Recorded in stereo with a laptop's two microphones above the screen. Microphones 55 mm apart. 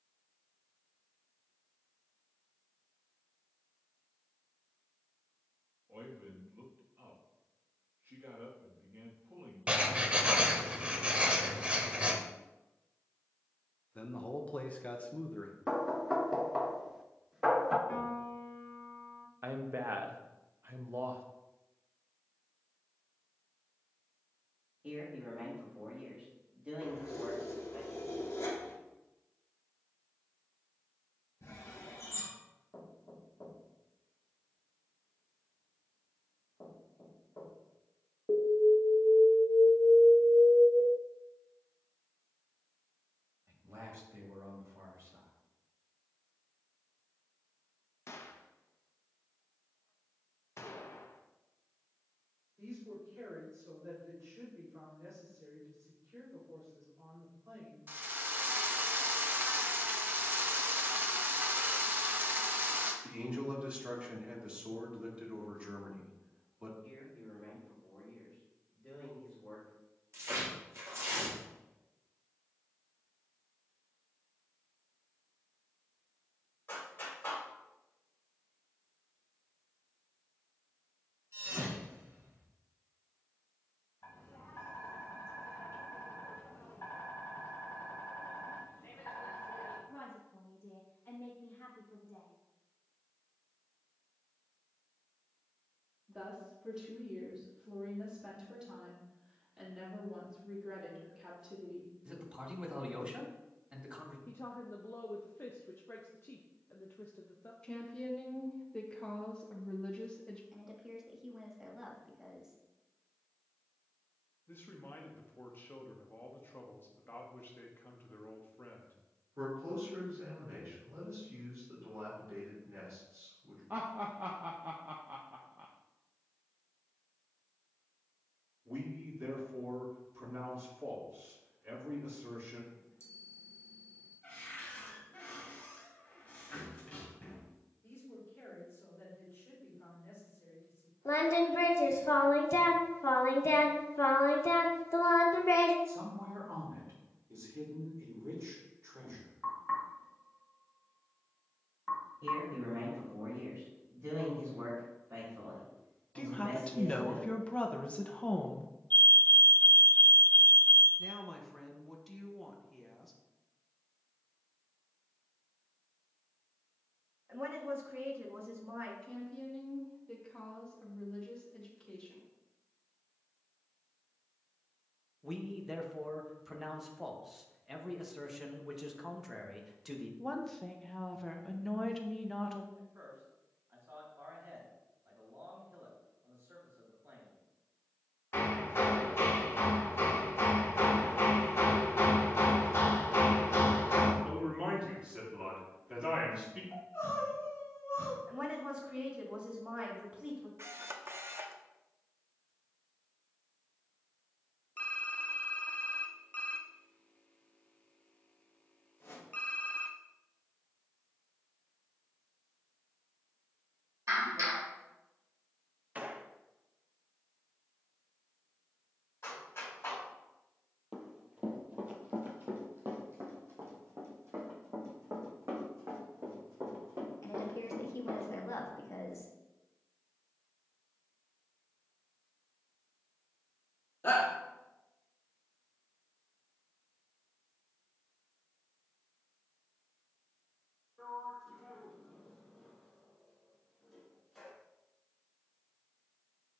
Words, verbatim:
Oyvind looked up. She got up and began pulling the string until it was smooth. Then the whole place got smoother. I am bad. I am lost. Here he remained for four years, doing his work faithfully. Last they were on the far side. These were carried so that if it should be found necessary to secure the horses on the plain, the angel of destruction had the sword lifted over Germany. But here he remained for four years, doing his work. Write it for me, dear, and make me happy for the day. Thus, for two years, Florina spent her time, and never once regretted her captivity. Is it the parting with Alyosha? And the conversation? He taught him the blow with the fist which breaks the teeth, and the twist of the thumb. Championing the cause of religious education. And it appears that he wins their love, because this reminded the poor children of all the troubles about which they had come to their old friend. For a closer examination, let us use the dilapidated nests, which we therefore pronounce false every assertion these were carried so that if it should be found necessary to see. London Bridge is falling down, falling down, falling down. The London Bridge. Somewhere on it is hidden a rich treasure. Here he remained for four years, doing his work faithfully. Do you happen to know if your brother is at home? Now, my friend, what do you want? He asked. And when it was created, was his mind championing the cause of religious education. We, therefore, pronounce false every assertion which is contrary to the... One thing, however, annoyed me not a... At first, I saw it far ahead, like a long hillock on the surface of the plain. I will remind you, said Blood, that I am speaking. And when it was created, was his mind replete with... And it appears that he wins their love, because... Ah!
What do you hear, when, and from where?
5.9 s a man speaking: 50° right (ahead or behind), 1.7 m
9.7 s writing: 25° right (ahead or behind), 0.7 m
13.9 s a man speaking: 30° left (ahead or behind), 0.7 m
15.7 s knocking: 10° right (ahead or behind), 0.7 m
17.9 s a piano: 40° left (ahead or behind), 3 m
19.4 s a man speaking: 50° right (ahead or behind), 0.8 m
24.8 s a man speaking: 25° right (ahead or behind), 1.9 m
26.8 s keys jangling: 85° left, 1.5 m
31.4 s a bird: 75° left (ahead or behind), 2.5 m
32.7 s knocking: 45° left (ahead or behind), 1.9 m
38.3 s an alarm: 50° left (ahead or behind), 1.3 m
43.5 s a man speaking: 70° right (ahead or behind), 1.6 m
48.1 s a gunshot: 65° left (ahead or behind), 0.6 m
52.6 s a woman speaking: 85° right, 3.5 m
57.9 s a drill: 40° right (ahead or behind), 0.5 m
63.0 s a man speaking: 25° right (ahead or behind), 1.9 m
66.8 s a man speaking: 25° left (ahead or behind), 3.5 m
70.1 s tearing paper: 70° right (ahead or behind), 2 m
76.7 s a clap: 40° left (ahead or behind), 3 m
81.3 s a thud: 65° right (ahead or behind), 1.9 m
84.0 s tapping: 65° left (ahead or behind), 1.8 m
89.9 s a woman speaking: 55° left (ahead or behind), 1.3 m
96.1 s a woman speaking: 15° right (ahead or behind), 2 m
102.0 s a man speaking: 25° right (ahead or behind), 2.5 m
104.3 s a woman speaking: 45° left (ahead or behind), 0.5 m
107.6 s a woman speaking: 15° left (ahead or behind), 0.7 m
110.5 s a woman speaking: 10° right (ahead or behind), 1.9 m
114.5 s a man speaking: 45° left (ahead or behind), 0.9 m
119.4 s a man speaking: 80° right, 3 m
123.7 s laughter: 40° right (ahead or behind), 0.6 m
128.7 s a man speaking: 55° right (ahead or behind), 2.5 m
132.7 s a chime: 60° left (ahead or behind), 1.5 m
134.2 s a cupboard door: 30° left (ahead or behind), 2 m
137.8 s a woman speaking: 55° left (ahead or behind), 3 m
141.1 s singing: 65° left (ahead or behind), 0.9 m
145.8 s a woman speaking: 80° right, 3 m
149.4 s knocking: 10° left (ahead or behind), 1.5 m
152.2 s a man speaking: 85° right, 3.5 m
156.2 s a woman speaking: 25° left (ahead or behind), 0.8 m
158.9 s a fire alarm: 45° left (ahead or behind), 2 m
161.0 s a woman speaking: 5° left (ahead or behind), 0.8 m
167.3 s a woman speaking: 50° right (ahead or behind), 1.8 m
169.0 s a woman speaking: 20° left (ahead or behind), 1.4 m
175.2 s a man speaking: 5° right (ahead or behind), 0.8 m
180.2 s a woman speaking: 5° left (ahead or behind), 0.7 m
182.8 s a man speaking: 55° right (ahead or behind), 2.0 m
188.3 s hammering: 55° left (ahead or behind), 1.0 m
194.2 s a man speaking: 20° right (ahead or behind), 2 m
196.7 s crying: 65° left (ahead or behind), 1.9 m
198.3 s a woman speaking: 25° right (ahead or behind), 2.5 m
200.6 s a camera shutter: 55° right (ahead or behind), 0.6 m
204.8 s typing on a keyboard: 30° left (ahead or behind), 0.7 m
209.0 s a whoosh: 55° left (ahead or behind), 1.2 m
214.1 s a clap: 85° right, 3 m
215.9 s a gunshot: 30° right (ahead or behind), 0.6 m
219.2 s a clap: 55° left (ahead or behind), 3.5 m
220.9 s running footsteps: 15° right (ahead or behind), 1.2 m; by 228.2 s 75° right (ahead or behind), 4 m
227.2 s a woman speaking: 75° left (ahead or behind), 1.1 m
234.0 s a shout: 50° left (ahead or behind), 1.9 m
241.0 s a sliding door: 5° left (ahead or behind), 1.4 m